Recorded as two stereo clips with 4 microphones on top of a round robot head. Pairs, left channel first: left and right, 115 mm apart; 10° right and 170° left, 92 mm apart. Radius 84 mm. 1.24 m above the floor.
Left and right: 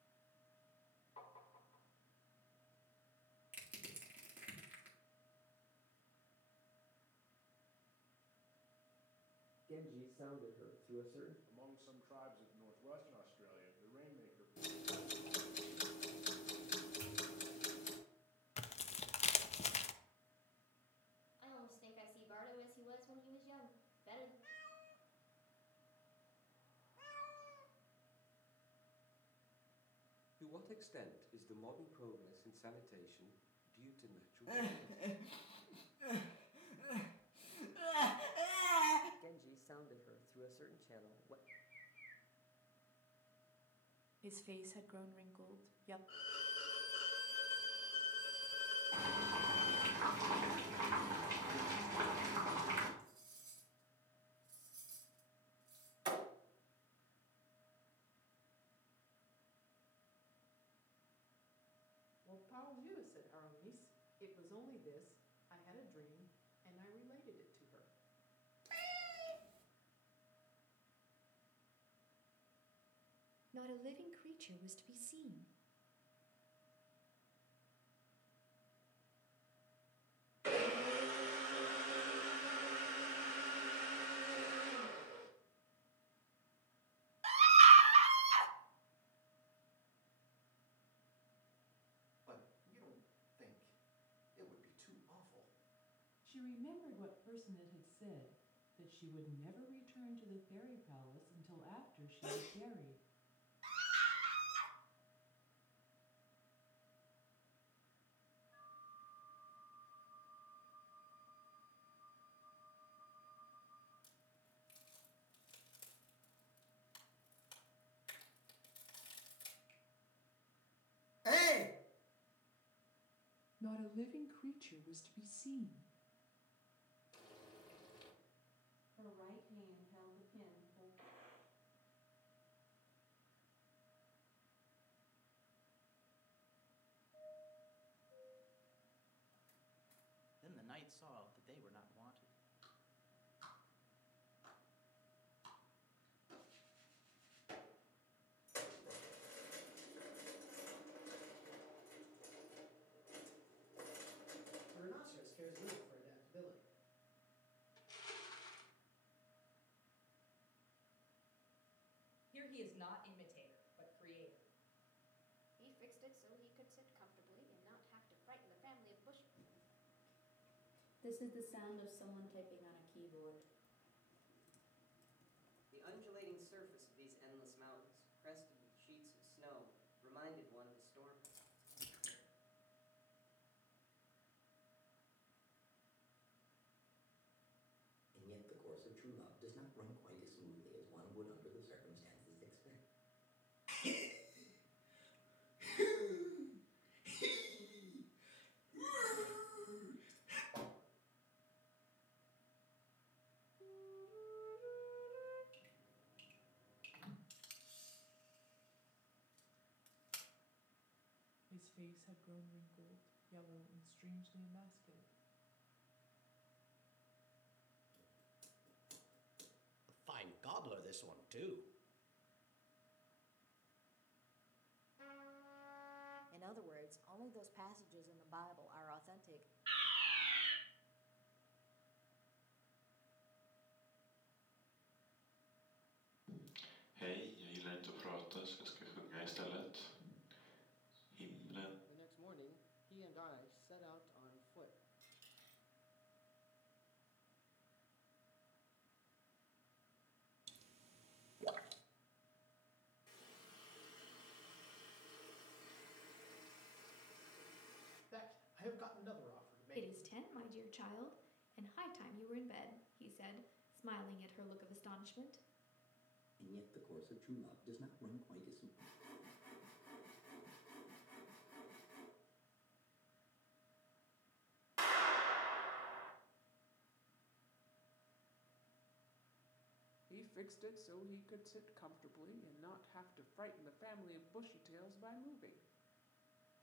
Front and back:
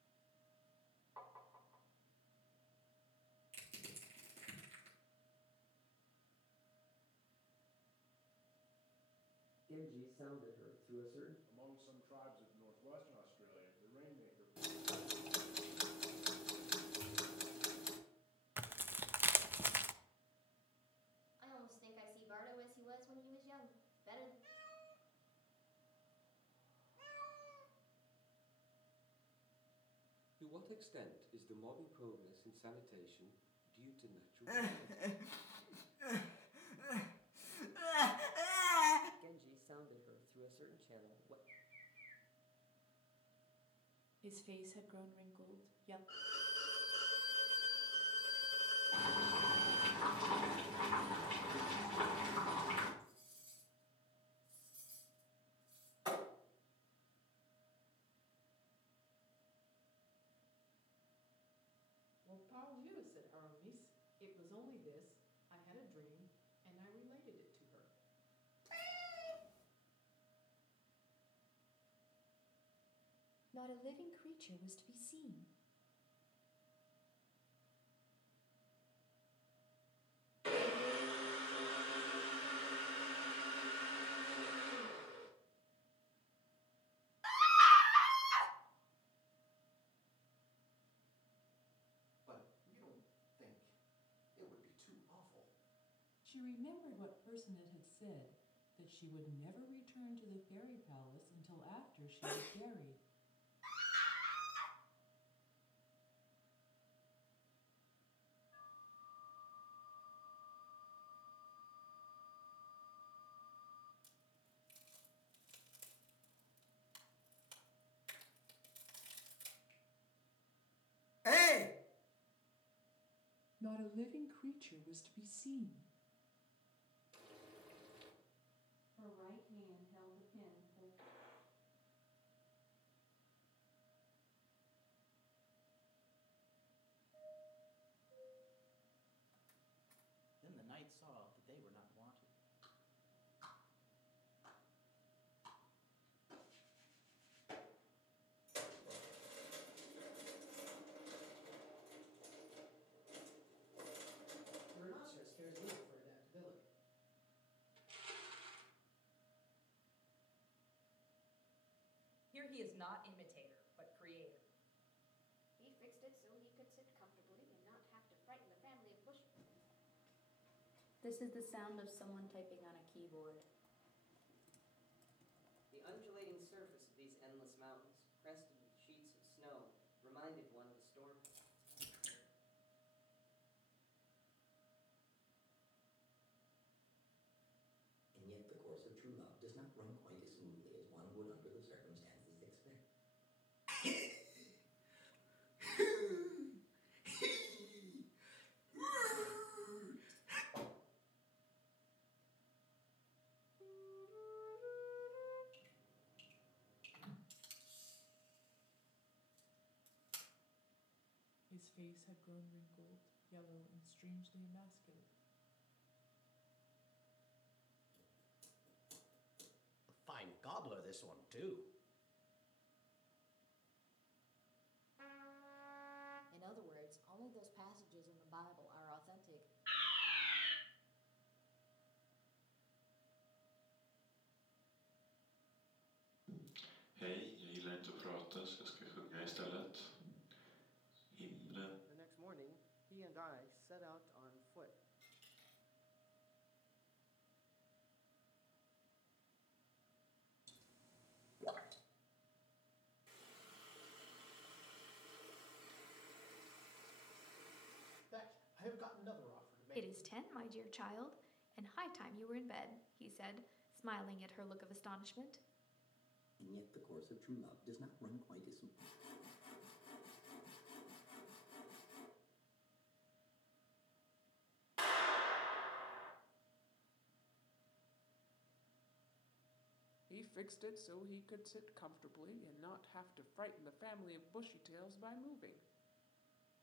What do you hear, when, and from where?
1.2 s tapping: 110° left, 1.5 m
3.5 s crushing: 165° right, 2.0 m
9.7 s a man speaking: 130° right, 4 m
11.5 s a man speaking: 160° right, 1.0 m
14.6 s ticking: 90° left, 1.9 m
17.0 s a pop: 160° right, 3 m
18.6 s tearing paper: 100° left, 0.6 m
21.4 s a woman speaking: 125° left, 2 m
24.4 s a cat meowing: 160° left, 1.4 m
30.4 s a man speaking: 155° left, 1.2 m
34.5 s crying: 40° left, 0.6 m
39.2 s a man speaking: 155° left, 0.8 m
41.5 s a bird: 175° right, 4 m
44.2 s a woman speaking: 160° right, 1.0 m
46.1 s a violin: 35° left, 1.2 m
48.9 s boiling: 150° right, 3 m
53.0 s cutlery clinking: 145° right, 1.9 m
56.0 s a thud: 130° right, 1.6 m
62.2 s a woman speaking: 160° left, 1.6 m
68.7 s a cat meowing: 130° right, 1.0 m
73.5 s a woman speaking: 65° right, 0.6 m
80.4 s a blender: 160° right, 3.5 m
87.2 s a scream: 105° right, 0.9 m
92.3 s a man speaking: 165° right, 2 m
96.2 s a woman speaking: 15° left, 1.1 m
102.2 s a sneeze: 60° left, 0.8 m
103.6 s a scream: 130° right, 1.7 m
108.5 s a flute: 5° left, 0.6 m
114.0 s a crack: 140° left, 2.5 m
119.7 s a finger snap: 135° right, 4 m
121.2 s a shout: 50° left, 0.8 m
123.6 s a woman speaking: 140° left, 1.8 m
127.1 s frying: 140° left, 2.5 m
129.0 s a woman speaking: 145° right, 3.5 m
131.0 s a gunshot: 130° right, 4 m
137.1 s a chime: 120° left, 2.5 m
140.4 s a man speaking: 175° right, 0.8 m
142.6 s a clap: 135° right, 4 m
148.5 s keys jangling: 160° left, 2.5 m
154.7 s a man speaking: 160° right, 4 m
157.8 s crushing: 145° left, 1.0 m
162.3 s a woman speaking: 100° left, 1.8 m
165.6 s a woman speaking: 145° right, 1.7 m
169.3 s typing on a keyboard: 70° left, 1.0 m
175.7 s a man speaking: 155° right, 2.5 m
181.2 s a crack: 155° left, 1.6 m
188.1 s a man speaking: 165° left, 2.5 m
193.7 s a gasp: 100° left, 1.8 m
200.5 s a door slam: 140° right, 3.5 m
203.6 s a flute: 125° left, 1.4 m
205.5 s dripping: 165° right, 2.5 m
207.3 s tape being pulled: 170° left, 1.2 m
211.5 s a woman speaking: 25° right, 0.6 m
217.9 s scissors: 170° right, 3.5 m
219.9 s a man speaking: 100° right, 0.7 m
225.0 s a trumpet: 100° left, 1.1 m
226.3 s a woman speaking: 155° right, 0.7 m
229.7 s a fire alarm: 135° right, 2.5 m
236.3 s singing: 175° left, 3 m
241.9 s a man speaking: 110° left, 0.6 m
245.0 s a dropped coin: 155° right, 2.5 m
250.5 s a pop: 125° right, 0.5 m
253.1 s a running tap: 140° left, 2.5 m
258.1 s a man speaking: 165° right, 3 m
259.8 s a woman speaking: 75° left, 0.8 m
266.4 s a man speaking: 40° left, 0.9 m
268.8 s sawing: 10° left, 1.1 m
274.8 s a clap: 150° right, 3.5 m
280.1 s a woman speaking: 30° left, 0.6 m